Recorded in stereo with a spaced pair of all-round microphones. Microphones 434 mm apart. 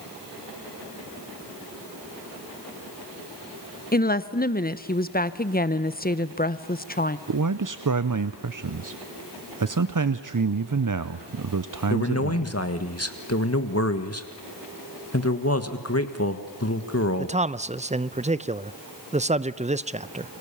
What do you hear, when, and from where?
3.9 s a woman speaking: 20° left (ahead or behind), 0.9 m
7.3 s a man speaking: 45° right (ahead or behind), 0.7 m
11.9 s a man speaking: 35° left (ahead or behind), 1.6 m
17.2 s a man speaking: 15° right (ahead or behind), 0.6 m